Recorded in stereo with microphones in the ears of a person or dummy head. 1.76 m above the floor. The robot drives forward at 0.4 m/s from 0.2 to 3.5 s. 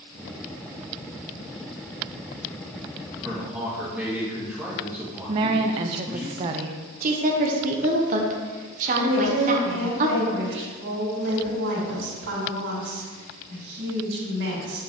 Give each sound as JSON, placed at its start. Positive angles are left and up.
{"t": 3.2, "sound": "a man speaking", "side_deg": -10, "distance_m": 2.5}
{"t": 5.3, "sound": "a woman speaking", "side_deg": -30, "distance_m": 0.6}
{"t": 7.0, "sound": "a woman speaking", "side_deg": -45, "distance_m": 1.2}
{"t": 9.1, "sound": "a woman speaking", "side_deg": -75, "distance_m": 3.0}